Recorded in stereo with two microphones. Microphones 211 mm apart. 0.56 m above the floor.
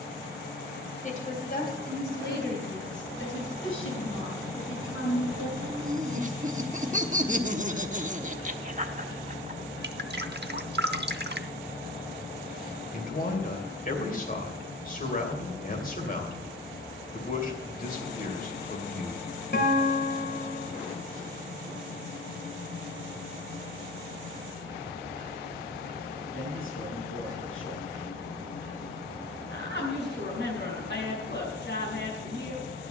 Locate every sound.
1.0 s a woman speaking: 40° left (ahead or behind), 3.5 m; by 5.5 s 80° left, 6 m
5.6 s laughter: 35° right (ahead or behind), 1.0 m
9.8 s dripping: 55° right (ahead or behind), 0.7 m
12.9 s a man speaking: 45° left (ahead or behind), 3 m
19.5 s a guitar: 55° left (ahead or behind), 2.5 m
26.3 s a man speaking: 80° left, 7 m
29.5 s a woman speaking: 55° left (ahead or behind), 5 m